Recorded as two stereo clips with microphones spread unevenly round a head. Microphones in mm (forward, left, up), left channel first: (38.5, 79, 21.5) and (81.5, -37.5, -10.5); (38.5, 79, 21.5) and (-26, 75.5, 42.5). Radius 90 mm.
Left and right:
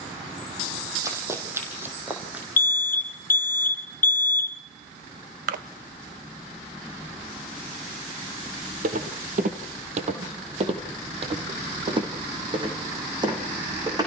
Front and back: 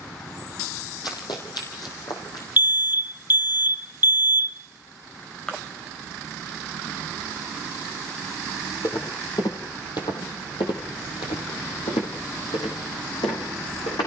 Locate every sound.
1.0 s running footsteps: straight ahead, 4 m; by 2.5 s 15° left, 5 m
2.6 s an alarm: 125° left, 0.9 m
5.5 s a splash: 80° right, 0.8 m
8.8 s footsteps: 70° right, 2.5 m; by 14.1 s 10° right, 6 m